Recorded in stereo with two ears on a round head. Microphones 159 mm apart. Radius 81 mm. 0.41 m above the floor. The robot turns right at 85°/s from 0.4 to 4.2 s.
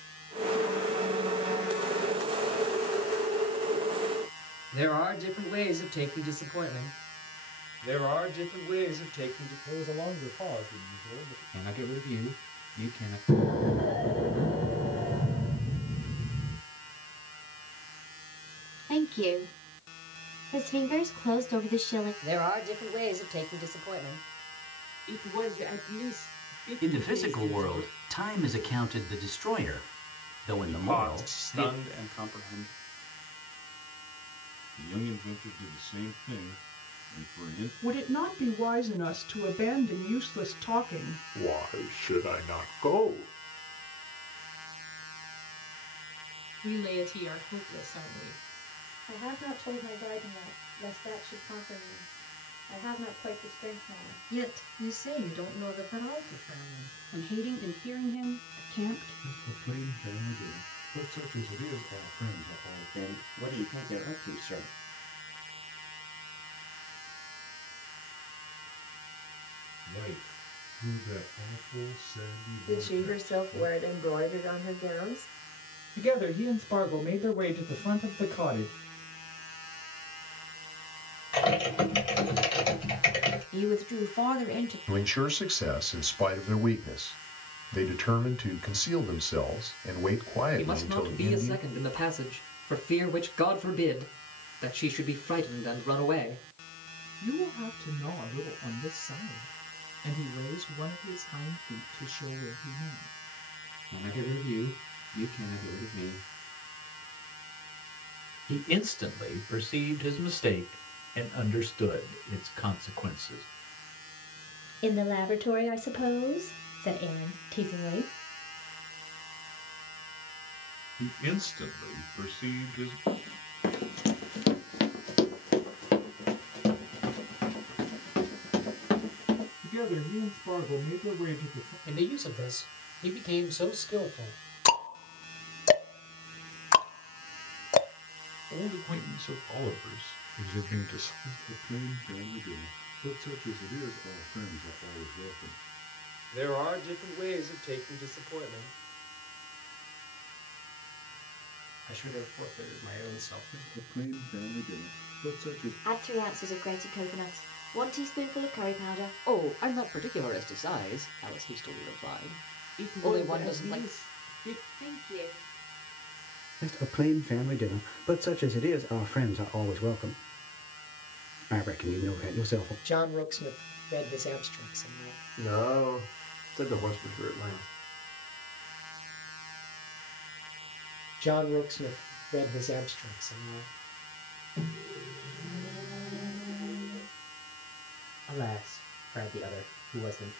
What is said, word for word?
There are different ways of taking disappointment. There are different ways of taking disappointment. There was a longer pause than usual, but you cannot get rid of you. You cannot. Thank you. His fingers closed over the shilling. There are different ways of taking disappointment. It was at least in the physical world, time is accounted the destroyer, though in the moral, stunned and comprehended. The young inventor did the same thing, and for an instant. Would it not be wise in us to abandon useless talking? Why should I not go? We laity are hopeless, aren't we? I have not told my guardian that, lest that should conquer me. I have not quite the strength now. Yet, you say you don't know the Peralta family. From hating and fearing him, to camp. Just a plain family dinner. But such as it is, our friends are all. Then, what do you think they're up to, sir? Life through that awful sandy water. Did she herself wear it embroidered on her gowns? Together, he and Spargo made their way to the front of the cottage. He withdrew farther into... To ensure success in spite of their weakness, they determined to conceal themselves and wait quietly until the Indian... He must not be Indian... a second in the passage, for fear which God forbid, that she should be frightened and run away. You will have to gnaw a little on this side. And he raised one of his hind feet to show where he ran. Cannot get rid of you. You cannot get rid of me. He instantly perceived his mistake and understood its consequences. In the laboratory, I suppose, said Anne, teasingly. He instantly perceived his... Together, he and Spargo made their way to the front. In the use of this, he became so skillful. Old acquaintance of Oliver's, exhibiting to just a plain family dinner, but such as it is, our friends are always welcome. There are different ways of taking disappointment. I should have forfeited my own self. Just a plain family dinner, but such as... Add three ounces of grated coconut, one teaspoonful of curry powder. Oh, I'm not particular as to size, Alice hastily replied. It Only one doesn't like... It... Thank you. Just a plain family dinner, but such as it is, our friends are always welcome. I reckon you know that yourself. John Rooksmith read his abstracts aloud. No, said the horse butcher at last. John Rooksmith read his abstracts aloud. Alas, cried the other, who was the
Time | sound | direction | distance
4.7 | a man speaking | 55° left (ahead or behind) | 3 m
7.8 | a man speaking | 40° left (ahead or behind) | 3.5 m
9.7 | a man speaking | 20° left (ahead or behind) | 2.5 m
11.5 | a man speaking | 55° left (ahead or behind) | 1.7 m
13.3 | an explosion | 30° left (ahead or behind) | 2.5 m
18.9 | a woman speaking | 35° left (ahead or behind) | 3 m
22.2 | a man speaking | 20° right (ahead or behind) | 0.8 m
25.1 | a woman speaking | 50° left (ahead or behind) | 3 m
26.8 | a man speaking | 5° left (ahead or behind) | 2.0 m
30.7 | a man speaking | centre (ahead or behind) | 1.4 m
34.8 | a man speaking | 30° left (ahead or behind) | 2.5 m
37.8 | a woman speaking | 25° left (ahead or behind) | 2 m
41.4 | a man speaking | 35° left (ahead or behind) | 1.3 m
46.6 | a woman speaking | 55° left (ahead or behind) | 4 m
49.1 | a woman speaking | 50° left (ahead or behind) | 2.5 m
54.3 | a woman speaking | 55° left (ahead or behind) | 4 m
57.1 | a woman speaking | 40° left (ahead or behind) | 2.5 m
59.2 | a man speaking | 50° left (ahead or behind) | 2.5 m
62.9 | a man speaking | 40° left (ahead or behind) | 4.5 m
69.9 | a man speaking | 45° left (ahead or behind) | 4 m
72.7 | a woman speaking | 45° left (ahead or behind) | 1.9 m
76.0 | a man speaking | 40° left (ahead or behind) | 2 m
81.3 | typing on a keyboard | 25° left (ahead or behind) | 1.8 m
83.5 | a woman speaking | 50° left (ahead or behind) | 1.8 m
84.9 | a man speaking | centre (ahead or behind) | 1.8 m
90.6 | a man speaking | 50° left (ahead or behind) | 4.5 m
97.2 | a woman speaking | 30° left (ahead or behind) | 3 m
103.9 | a man speaking | 50° left (ahead or behind) | 4.5 m
108.5 | a man speaking | 45° left (ahead or behind) | 1.7 m
114.8 | a woman speaking | 45° left (ahead or behind) | 1.0 m
121.0 | a man speaking | 55° left (ahead or behind) | 4.5 m
123.1 | running footsteps | 30° left (ahead or behind) | 0.8 m
129.6 | a man speaking | 30° left (ahead or behind) | 2.5 m
131.8 | a man speaking | 5° left (ahead or behind) | 1.9 m
134.7 | ticking | 45° left (ahead or behind) | 0.6 m
138.5 | a man speaking | 45° left (ahead or behind) | 2 m
141.2 | a man speaking | 50° left (ahead or behind) | 4.5 m
146.3 | a man speaking | 5° right (ahead or behind) | 1.7 m
151.9 | a man speaking | 55° left (ahead or behind) | 3.5 m
153.5 | a man speaking | 35° left (ahead or behind) | 4.5 m
155.8 | a woman speaking | 20° left (ahead or behind) | 1.2 m
159.3 | a man speaking | 25° left (ahead or behind) | 0.9 m
162.8 | a woman speaking | 35° left (ahead or behind) | 1.1 m
164.8 | a woman speaking | 50° left (ahead or behind) | 4.5 m
166.6 | a man speaking | 10° left (ahead or behind) | 0.9 m
172.8 | a man speaking | 50° left (ahead or behind) | 1.2 m
175.4 | a man speaking | 25° left (ahead or behind) | 1.1 m
181.2 | a man speaking | 40° left (ahead or behind) | 1.1 m
184.6 | a microwave | 15° left (ahead or behind) | 1.3 m
188.3 | a man speaking | 35° left (ahead or behind) | 2.5 m